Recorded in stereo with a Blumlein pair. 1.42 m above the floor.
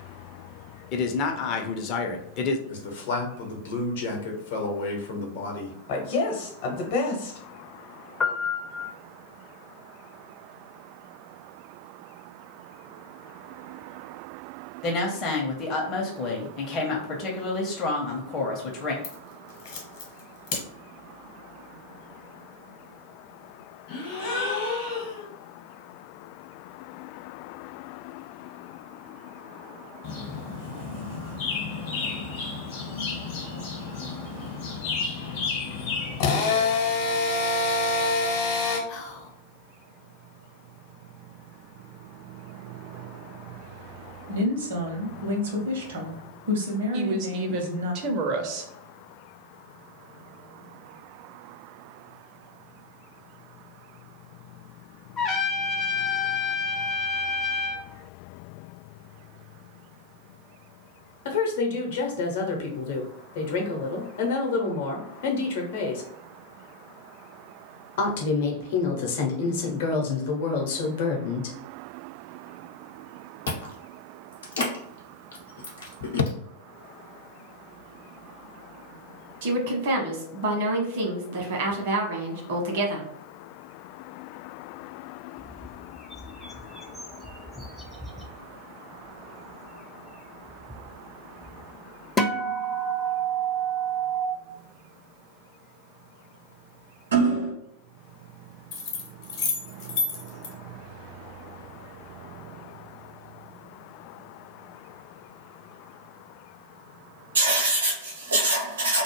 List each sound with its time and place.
0.9 s a man speaking: 40° left, 0.6 m
2.7 s a man speaking: 60° left, 0.9 m
5.9 s a woman speaking: 55° left, 1.0 m
8.2 s a piano: 15° left, 0.5 m
14.8 s a woman speaking: 30° left, 0.7 m
19.0 s scissors: 50° left, 1.1 m
23.9 s a gasp: 45° left, 1.1 m
30.0 s a bird: 50° left, 1.1 m
36.2 s a drill: 55° left, 1.0 m
38.9 s whispering: 40° left, 0.7 m
44.3 s a woman speaking: 60° right, 0.8 m
46.9 s a woman speaking: 40° right, 0.5 m
55.2 s a trumpet: 25° left, 0.5 m
61.2 s a woman speaking: 60° left, 0.8 m
68.0 s a woman speaking: 55° left, 0.8 m
73.5 s chewing: 70° left, 0.8 m
79.4 s a woman speaking: 55° right, 0.8 m
85.4 s a bird: 5° left, 0.6 m
92.2 s a guitar: 15° left, 0.5 m
97.1 s hammering: 70° right, 1.0 m
98.7 s keys jangling: 45° left, 0.9 m
107.3 s writing: 70° right, 1.0 m